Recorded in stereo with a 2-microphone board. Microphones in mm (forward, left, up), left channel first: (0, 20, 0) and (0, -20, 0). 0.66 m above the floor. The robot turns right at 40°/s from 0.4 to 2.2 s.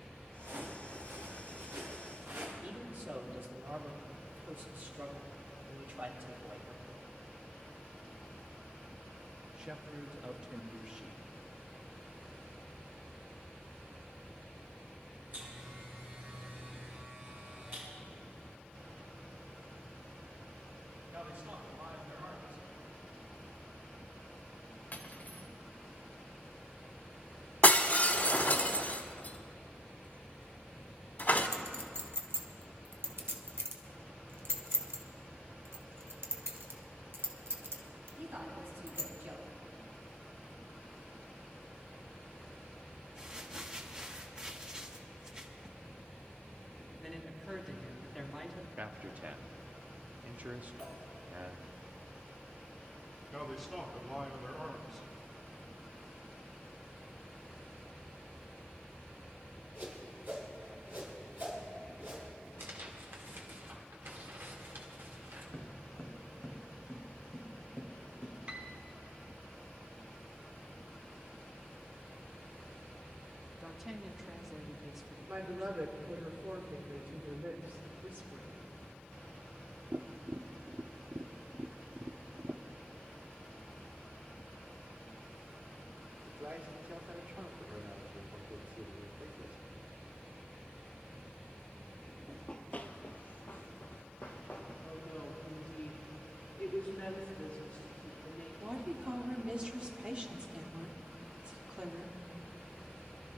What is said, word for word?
Even so does the normal person struggle when we try to take away her hope. Shepherds of tender sheep. Now they stop to lie on their hearts. He thought it was too good a joke. Then it occurred to him that there might have after ten. Insurance stop and now they stop and lie on their arms. D'Artagnan translated this for the My beloved put her forefinger to her lips, whispering. Why do you call her Mistress Patience, Edward? Said Clara.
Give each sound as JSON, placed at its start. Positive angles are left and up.
{"t": 0.4, "sound": "footsteps", "side_deg": -70, "distance_m": 5.0}
{"t": 2.6, "sound": "a man speaking", "side_deg": -50, "distance_m": 2.0}
{"t": 9.6, "sound": "a man speaking", "side_deg": -25, "distance_m": 1.0}
{"t": 15.3, "sound": "a buzzer", "side_deg": -40, "distance_m": 7.0}
{"t": 21.1, "sound": "a man speaking", "side_deg": -70, "distance_m": 4.0}
{"t": 24.9, "sound": "cutlery clinking", "side_deg": 45, "distance_m": 1.2}
{"t": 27.6, "sound": "breaking glass", "side_deg": 45, "distance_m": 1.1}
{"t": 31.5, "sound": "a clink", "side_deg": -65, "distance_m": 1.5}
{"t": 38.2, "sound": "a woman speaking", "side_deg": -60, "distance_m": 4.0}
{"t": 43.1, "sound": "crumpling", "side_deg": -20, "distance_m": 1.3}
{"t": 47.0, "sound": "a man speaking", "side_deg": 0, "distance_m": 1.5}
{"t": 48.8, "sound": "a man speaking", "side_deg": -40, "distance_m": 0.8}
{"t": 50.8, "sound": "a clink", "side_deg": 10, "distance_m": 6.0}
{"t": 53.3, "sound": "a man speaking", "side_deg": 0, "distance_m": 1.8}
{"t": 59.8, "sound": "a whoosh", "side_deg": -50, "distance_m": 6.0}
{"t": 62.6, "sound": "tearing paper", "side_deg": -60, "distance_m": 2.0}
{"t": 65.5, "sound": "footsteps", "side_deg": 20, "distance_m": 4.0}
{"t": 68.5, "sound": "a piano", "side_deg": -25, "distance_m": 1.3}
{"t": 73.6, "sound": "a woman speaking", "side_deg": -5, "distance_m": 1.0}
{"t": 75.3, "sound": "a woman speaking", "side_deg": -55, "distance_m": 2.0}
{"t": 79.9, "sound": "tapping", "side_deg": -50, "distance_m": 0.6}
{"t": 86.3, "sound": "a man speaking", "side_deg": -45, "distance_m": 1.9}
{"t": 92.3, "sound": "running footsteps", "side_deg": 15, "distance_m": 1.0}
{"t": 94.8, "sound": "a woman speaking", "side_deg": 35, "distance_m": 1.7}
{"t": 98.6, "sound": "a woman speaking", "side_deg": -30, "distance_m": 1.5}